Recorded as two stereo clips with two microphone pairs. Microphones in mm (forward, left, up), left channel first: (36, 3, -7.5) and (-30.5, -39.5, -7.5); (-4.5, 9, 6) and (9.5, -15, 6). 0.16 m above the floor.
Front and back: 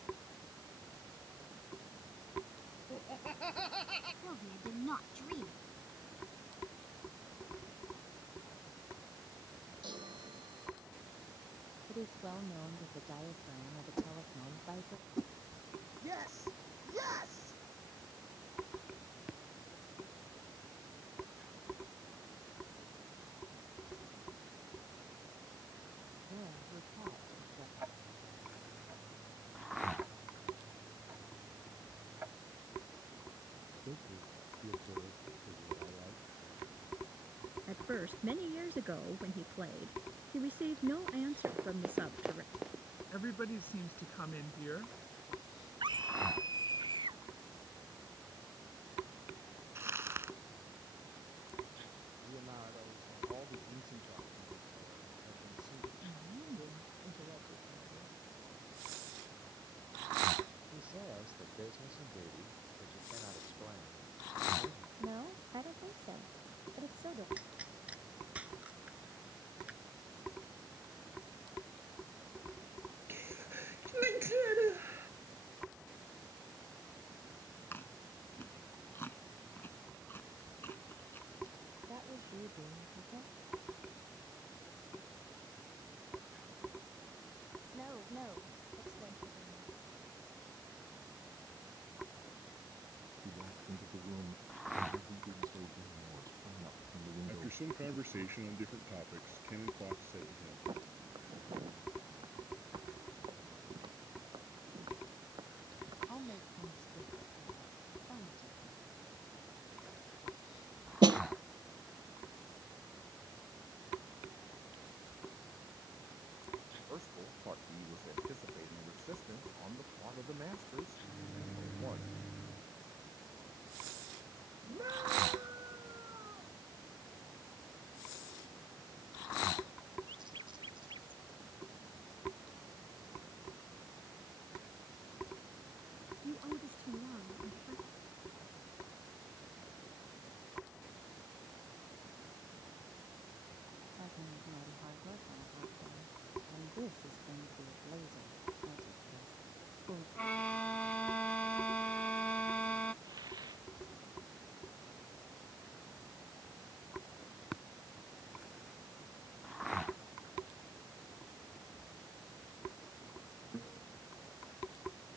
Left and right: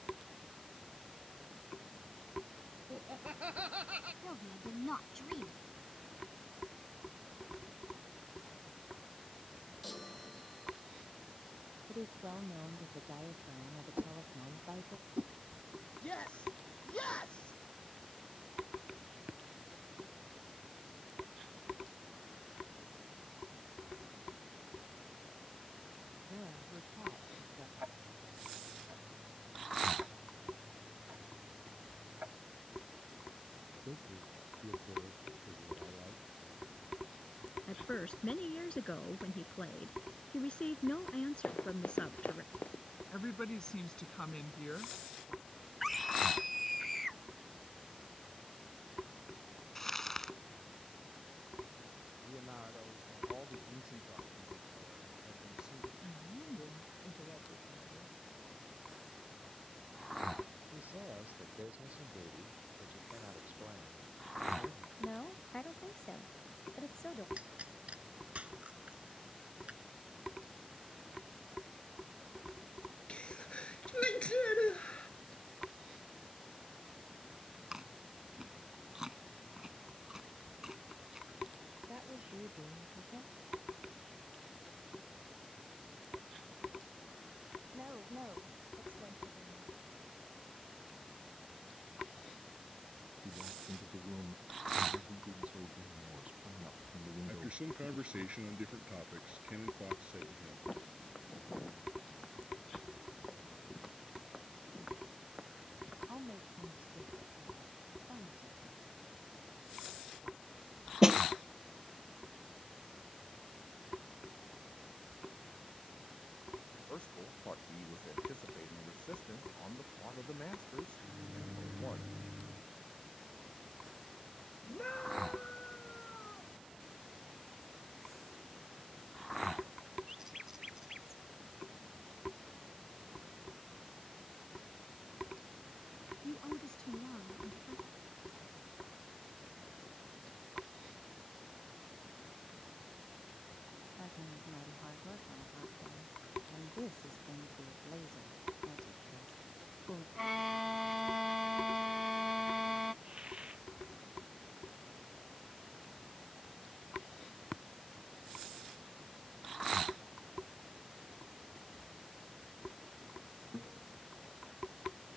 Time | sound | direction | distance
2.9 | laughter | 35° right | ?
4.2 | a woman speaking | 85° left | ?
9.8 | a chime | 155° right | ?
11.9 | a woman speaking | 65° right | ?
14.0 | a whoosh | 55° right | ?
16.0 | a shout | 165° left | ?
19.3 | tapping | 70° right | ?
26.2 | a woman speaking | 115° right | ?
27.8 | ticking | 85° right | ?
33.9 | a man speaking | 95° right | ?
37.7 | a woman speaking | 155° left | ?
41.4 | running footsteps | 160° left | ?
43.1 | a woman speaking | 75° left | ?
45.8 | a scream | 150° right | ?
49.8 | crumpling | 170° right | ?
52.2 | a man speaking | 125° right | ?
56.0 | a woman speaking | 175° left | ?
60.7 | a man speaking | 75° right | ?
65.0 | a woman speaking | 175° right | ?
67.4 | a pop | 80° right | ?
73.1 | a sneeze | 160° left | ?
77.7 | chewing | 5° right | ?
81.9 | a woman speaking | 100° right | ?
87.7 | a woman speaking | 65° right | ?
93.2 | a man speaking | 105° right | ?
97.3 | a man speaking | 95° right | ?
100.7 | footsteps | straight behind | ?
106.1 | a woman speaking | 45° right | ?
111.0 | a snare drum | 130° right | ?
116.9 | a man speaking | 165° left | ?
121.0 | a microwave | 55° right | ?
124.6 | a scream | 170° left | ?
130.1 | a bird | 135° right | ?
136.2 | a woman speaking | 160° left | ?
144.0 | a woman speaking | 175° right | ?
150.2 | a violin | 10° left | ?
153.0 | a hiss | 115° right | ?
157.5 | tapping | 95° left | ?
163.5 | a guitar | 110° left | ?